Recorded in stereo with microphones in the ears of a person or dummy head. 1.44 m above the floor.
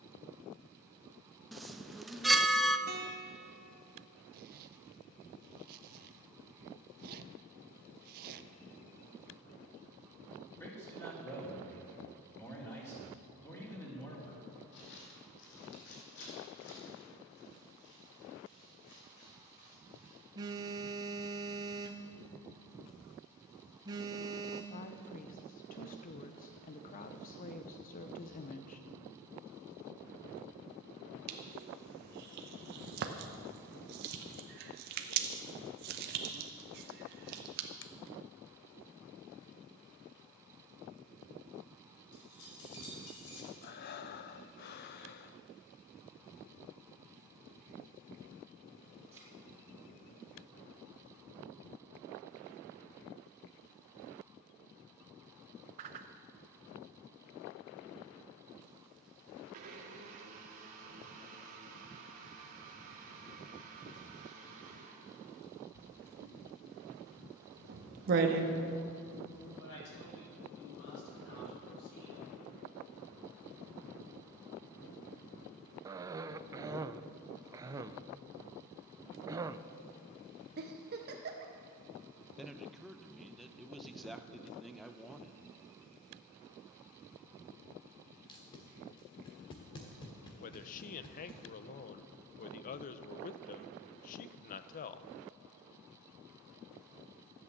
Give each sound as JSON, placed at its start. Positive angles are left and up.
{"t": 1.5, "sound": "a chime", "side_deg": -5, "distance_m": 0.7}
{"t": 2.9, "sound": "a guitar", "side_deg": -45, "distance_m": 0.9}
{"t": 4.3, "sound": "a zipper", "side_deg": -55, "distance_m": 0.7}
{"t": 10.6, "sound": "a man speaking", "side_deg": 10, "distance_m": 3.0}
{"t": 14.7, "sound": "footsteps", "side_deg": 50, "distance_m": 2.5}
{"t": 20.4, "sound": "a phone buzzing", "side_deg": -25, "distance_m": 0.6}
{"t": 24.7, "sound": "a woman speaking", "side_deg": 35, "distance_m": 0.8}
{"t": 31.3, "sound": "crushing", "side_deg": -55, "distance_m": 0.9}
{"t": 37.8, "sound": "a finger snap", "side_deg": 60, "distance_m": 0.5}
{"t": 42.1, "sound": "keys jangling", "side_deg": 80, "distance_m": 5.5}
{"t": 43.6, "sound": "breathing", "side_deg": 50, "distance_m": 0.5}
{"t": 49.1, "sound": "a thud", "side_deg": -20, "distance_m": 3.0}
{"t": 55.8, "sound": "a whoosh", "side_deg": -35, "distance_m": 0.6}
{"t": 59.5, "sound": "a blender", "side_deg": -40, "distance_m": 1.3}
{"t": 65.8, "sound": "writing", "side_deg": -50, "distance_m": 1.1}
{"t": 69.6, "sound": "a woman speaking", "side_deg": 70, "distance_m": 6.0}
{"t": 75.8, "sound": "a cough", "side_deg": -20, "distance_m": 0.6}
{"t": 80.6, "sound": "a giggle", "side_deg": -55, "distance_m": 1.2}
{"t": 82.4, "sound": "a man speaking", "side_deg": -5, "distance_m": 0.8}
{"t": 88.3, "sound": "tape being pulled", "side_deg": 25, "distance_m": 1.5}
{"t": 90.4, "sound": "a man speaking", "side_deg": 40, "distance_m": 0.6}